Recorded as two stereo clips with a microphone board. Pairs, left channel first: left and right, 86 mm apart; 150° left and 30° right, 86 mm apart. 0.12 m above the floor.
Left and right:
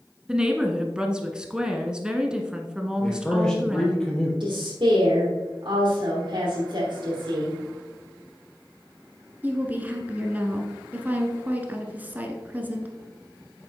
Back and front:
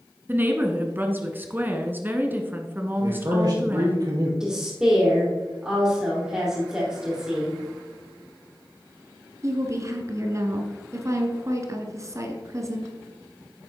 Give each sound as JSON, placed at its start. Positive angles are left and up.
{"t": 0.3, "sound": "a woman speaking", "azimuth_deg": -20, "distance_m": 1.1}
{"t": 3.0, "sound": "a man speaking", "azimuth_deg": 10, "distance_m": 3.0}
{"t": 4.4, "sound": "a woman speaking", "azimuth_deg": -110, "distance_m": 4.0}
{"t": 9.4, "sound": "a woman speaking", "azimuth_deg": -35, "distance_m": 1.3}